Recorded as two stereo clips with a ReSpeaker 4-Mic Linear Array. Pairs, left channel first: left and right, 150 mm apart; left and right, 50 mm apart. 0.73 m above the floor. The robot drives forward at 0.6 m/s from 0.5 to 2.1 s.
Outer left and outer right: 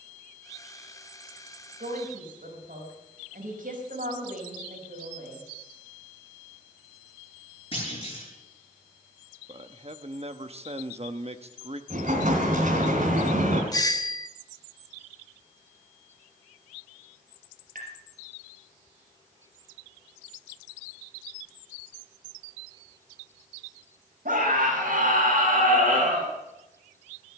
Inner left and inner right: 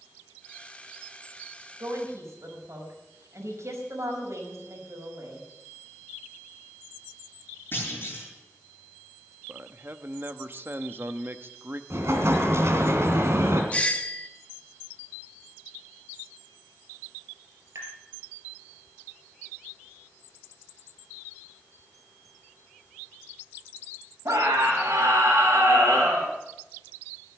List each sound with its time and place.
1.8 s a woman speaking: 75° right (ahead or behind), 5 m; by 5.4 s 80° right, 5 m
7.7 s a clunk: 40° left (ahead or behind), 8 m
9.5 s a man speaking: 45° right (ahead or behind), 0.8 m
11.9 s an explosion: 65° right (ahead or behind), 3 m
13.7 s a doorbell: 25° left (ahead or behind), 0.9 m
17.8 s tapping: 85° right, 4 m
24.2 s a scream: 75° right (ahead or behind), 5.5 m